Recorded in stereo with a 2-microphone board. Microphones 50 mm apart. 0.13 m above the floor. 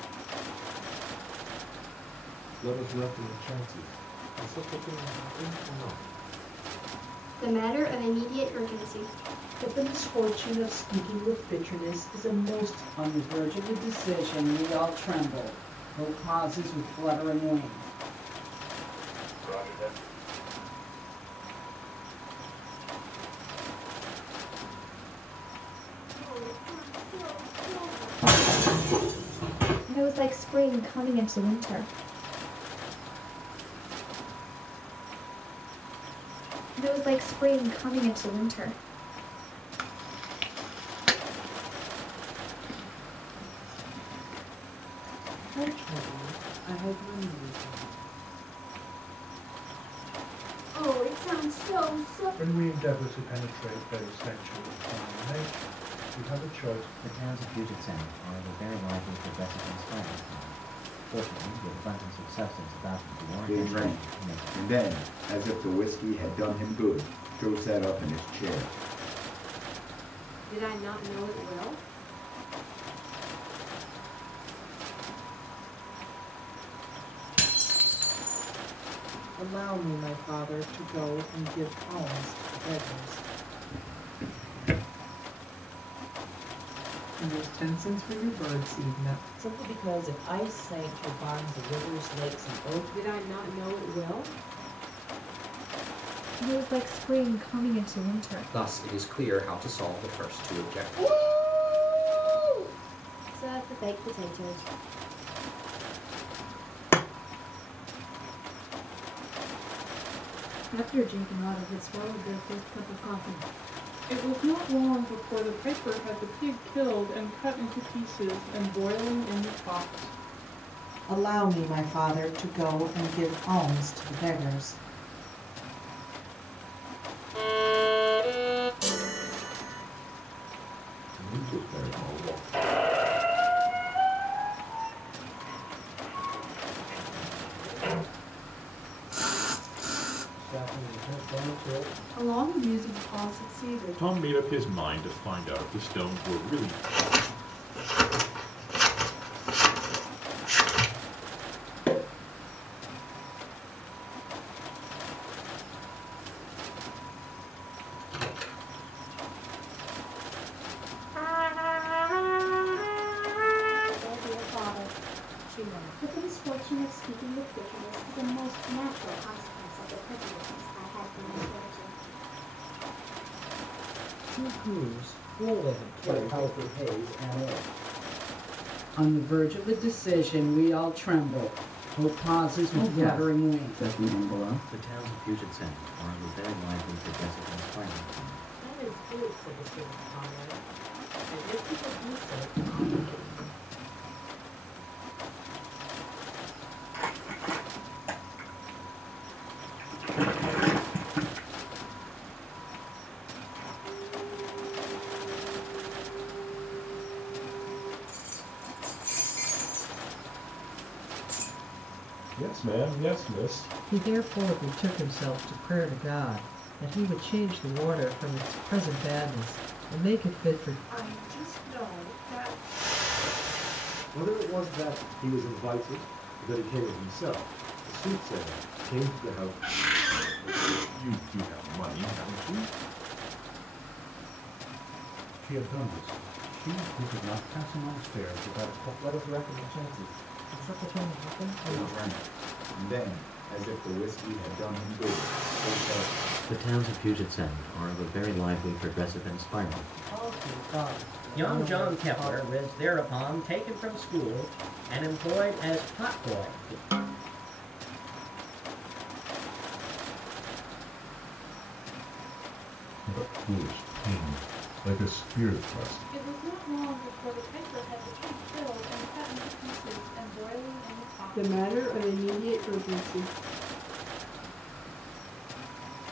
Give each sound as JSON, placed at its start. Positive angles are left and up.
{"t": 2.6, "sound": "a man speaking", "side_deg": -40, "distance_m": 2.5}
{"t": 7.4, "sound": "a woman speaking", "side_deg": 10, "distance_m": 1.4}
{"t": 9.6, "sound": "a woman speaking", "side_deg": -20, "distance_m": 2.5}
{"t": 13.0, "sound": "a woman speaking", "side_deg": -25, "distance_m": 3.0}
{"t": 19.4, "sound": "a man speaking", "side_deg": -20, "distance_m": 2.0}
{"t": 26.1, "sound": "a woman speaking", "side_deg": 30, "distance_m": 1.9}
{"t": 28.2, "sound": "breaking glass", "side_deg": -40, "distance_m": 2.0}
{"t": 29.9, "sound": "a woman speaking", "side_deg": -40, "distance_m": 3.0}
{"t": 36.8, "sound": "a woman speaking", "side_deg": 15, "distance_m": 1.3}
{"t": 39.8, "sound": "chewing", "side_deg": -15, "distance_m": 0.7}
{"t": 45.5, "sound": "a woman speaking", "side_deg": 0, "distance_m": 1.4}
{"t": 50.7, "sound": "a woman speaking", "side_deg": 5, "distance_m": 1.5}
{"t": 52.4, "sound": "a man speaking", "side_deg": 10, "distance_m": 2.0}
{"t": 57.0, "sound": "a man speaking", "side_deg": -40, "distance_m": 3.0}
{"t": 63.5, "sound": "a man speaking", "side_deg": 35, "distance_m": 1.9}
{"t": 70.5, "sound": "a woman speaking", "side_deg": 5, "distance_m": 1.2}
{"t": 77.4, "sound": "dishes clattering", "side_deg": -30, "distance_m": 0.8}
{"t": 79.4, "sound": "a woman speaking", "side_deg": 15, "distance_m": 1.6}
{"t": 83.7, "sound": "a drawer", "side_deg": -25, "distance_m": 0.6}
{"t": 87.2, "sound": "a woman speaking", "side_deg": 35, "distance_m": 1.6}
{"t": 89.4, "sound": "a woman speaking", "side_deg": -15, "distance_m": 3.0}
{"t": 92.9, "sound": "a woman speaking", "side_deg": 5, "distance_m": 2.0}
{"t": 96.4, "sound": "a woman speaking", "side_deg": -15, "distance_m": 1.1}
{"t": 98.5, "sound": "a man speaking", "side_deg": 15, "distance_m": 1.5}
{"t": 101.0, "sound": "a shout", "side_deg": -15, "distance_m": 3.0}
{"t": 103.3, "sound": "a woman speaking", "side_deg": 35, "distance_m": 1.3}
{"t": 106.9, "sound": "chopping", "side_deg": 50, "distance_m": 0.7}
{"t": 110.7, "sound": "a woman speaking", "side_deg": 45, "distance_m": 1.6}
{"t": 114.1, "sound": "a woman speaking", "side_deg": -15, "distance_m": 2.5}
{"t": 121.1, "sound": "a woman speaking", "side_deg": 5, "distance_m": 2.0}
{"t": 127.3, "sound": "a violin", "side_deg": 0, "distance_m": 0.6}
{"t": 128.8, "sound": "a chime", "side_deg": -10, "distance_m": 0.7}
{"t": 131.2, "sound": "a man speaking", "side_deg": -15, "distance_m": 2.0}
{"t": 132.5, "sound": "a squeak", "side_deg": 10, "distance_m": 0.9}
{"t": 138.8, "sound": "a splash", "side_deg": -10, "distance_m": 0.6}
{"t": 140.3, "sound": "a man speaking", "side_deg": -10, "distance_m": 3.0}
{"t": 142.2, "sound": "a woman speaking", "side_deg": 10, "distance_m": 1.3}
{"t": 144.0, "sound": "a man speaking", "side_deg": -10, "distance_m": 1.2}
{"t": 146.8, "sound": "scissors", "side_deg": 5, "distance_m": 0.8}
{"t": 151.9, "sound": "a pop", "side_deg": 30, "distance_m": 0.9}
{"t": 157.9, "sound": "a microwave", "side_deg": 0, "distance_m": 1.2}
{"t": 161.2, "sound": "a trumpet", "side_deg": 15, "distance_m": 1.0}
{"t": 164.0, "sound": "a woman speaking", "side_deg": -25, "distance_m": 2.0}
{"t": 166.0, "sound": "a woman speaking", "side_deg": 5, "distance_m": 1.7}
{"t": 171.1, "sound": "a whoosh", "side_deg": -40, "distance_m": 3.5}
{"t": 174.3, "sound": "a man speaking", "side_deg": 30, "distance_m": 1.6}
{"t": 176.1, "sound": "a man speaking", "side_deg": -20, "distance_m": 2.5}
{"t": 179.0, "sound": "a woman speaking", "side_deg": 10, "distance_m": 1.5}
{"t": 182.7, "sound": "a man speaking", "side_deg": 25, "distance_m": 1.3}
{"t": 184.7, "sound": "a man speaking", "side_deg": -5, "distance_m": 2.0}
{"t": 188.6, "sound": "a woman speaking", "side_deg": 45, "distance_m": 1.7}
{"t": 192.6, "sound": "a drawer", "side_deg": -5, "distance_m": 0.7}
{"t": 196.9, "sound": "crumpling", "side_deg": -45, "distance_m": 2.5}
{"t": 203.8, "sound": "a flute", "side_deg": 40, "distance_m": 1.9}
{"t": 208.1, "sound": "keys jangling", "side_deg": 45, "distance_m": 1.3}
{"t": 212.4, "sound": "a man speaking", "side_deg": -25, "distance_m": 1.8}
{"t": 213.9, "sound": "a woman speaking", "side_deg": -25, "distance_m": 1.1}
{"t": 220.9, "sound": "a woman speaking", "side_deg": 5, "distance_m": 1.3}
{"t": 222.6, "sound": "a splash", "side_deg": -20, "distance_m": 2.0}
{"t": 224.1, "sound": "a man speaking", "side_deg": 5, "distance_m": 2.5}
{"t": 229.6, "sound": "a cupboard door", "side_deg": -15, "distance_m": 1.0}
{"t": 231.0, "sound": "a man speaking", "side_deg": -10, "distance_m": 1.4}
{"t": 235.4, "sound": "a man speaking", "side_deg": -25, "distance_m": 1.6}
{"t": 239.0, "sound": "a man speaking", "side_deg": -40, "distance_m": 3.5}
{"t": 241.7, "sound": "a man speaking", "side_deg": -10, "distance_m": 3.5}
{"t": 245.0, "sound": "frying", "side_deg": -40, "distance_m": 2.5}
{"t": 246.5, "sound": "a man speaking", "side_deg": 25, "distance_m": 1.1}
{"t": 250.0, "sound": "a man speaking", "side_deg": -15, "distance_m": 3.5}
{"t": 251.3, "sound": "a man speaking", "side_deg": 15, "distance_m": 1.5}
{"t": 256.9, "sound": "a snare drum", "side_deg": -65, "distance_m": 0.5}
{"t": 263.1, "sound": "a man speaking", "side_deg": 25, "distance_m": 1.3}
{"t": 266.1, "sound": "a woman speaking", "side_deg": 5, "distance_m": 2.0}
{"t": 271.3, "sound": "a woman speaking", "side_deg": 5, "distance_m": 1.1}